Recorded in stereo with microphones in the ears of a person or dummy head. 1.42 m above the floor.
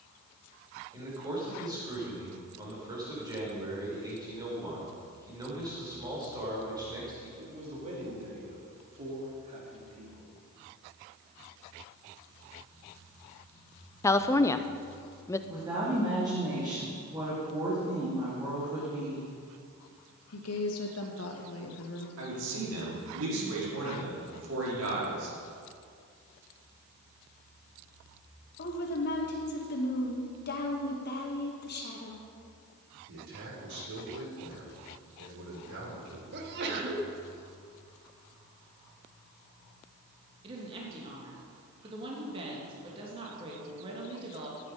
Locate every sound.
0.9 s a man speaking: 25° right (ahead or behind), 4.5 m
7.4 s a man speaking: 45° right (ahead or behind), 3 m
14.0 s a woman speaking: 10° left (ahead or behind), 0.6 m
15.5 s a woman speaking: 25° right (ahead or behind), 2.5 m
20.3 s a woman speaking: 75° left (ahead or behind), 2.0 m
22.2 s a man speaking: 75° right (ahead or behind), 4 m
28.6 s a woman speaking: 50° left (ahead or behind), 2.0 m
33.1 s a man speaking: 75° right (ahead or behind), 6 m
36.3 s a sneeze: 55° right (ahead or behind), 2 m
40.4 s a woman speaking: 25° right (ahead or behind), 2.5 m